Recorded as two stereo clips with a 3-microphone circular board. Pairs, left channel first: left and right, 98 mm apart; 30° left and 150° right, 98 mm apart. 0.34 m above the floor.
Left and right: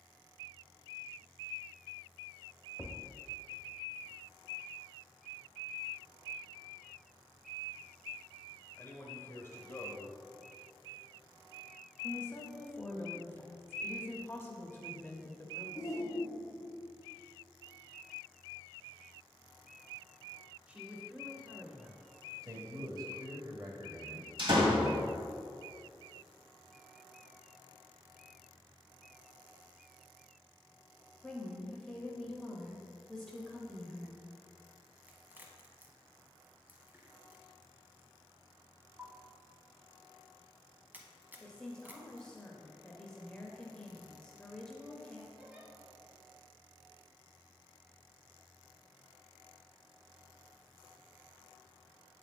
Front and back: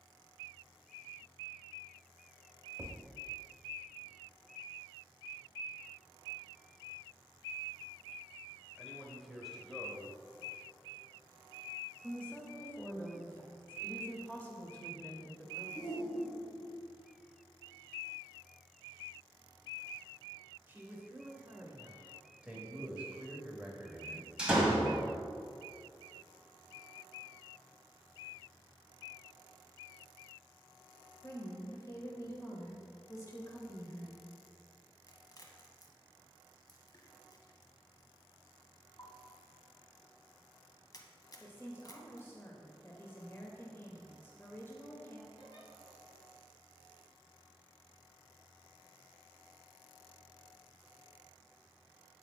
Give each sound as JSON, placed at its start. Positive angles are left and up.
{"t": 2.8, "sound": "a thud", "azimuth_deg": 165, "distance_m": 0.5}
{"t": 8.8, "sound": "a man speaking", "azimuth_deg": 120, "distance_m": 1.3}
{"t": 12.0, "sound": "a woman speaking", "azimuth_deg": 70, "distance_m": 0.9}
{"t": 15.8, "sound": "a shout", "azimuth_deg": 45, "distance_m": 1.8}
{"t": 20.7, "sound": "a man speaking", "azimuth_deg": -140, "distance_m": 1.0}
{"t": 22.4, "sound": "a man speaking", "azimuth_deg": -80, "distance_m": 1.2}
{"t": 24.4, "sound": "a door slam", "azimuth_deg": -70, "distance_m": 1.4}
{"t": 31.2, "sound": "a woman speaking", "azimuth_deg": 10, "distance_m": 1.0}
{"t": 35.1, "sound": "a crack", "azimuth_deg": -20, "distance_m": 0.8}
{"t": 41.4, "sound": "a woman speaking", "azimuth_deg": 20, "distance_m": 0.9}
{"t": 45.4, "sound": "a giggle", "azimuth_deg": -10, "distance_m": 1.7}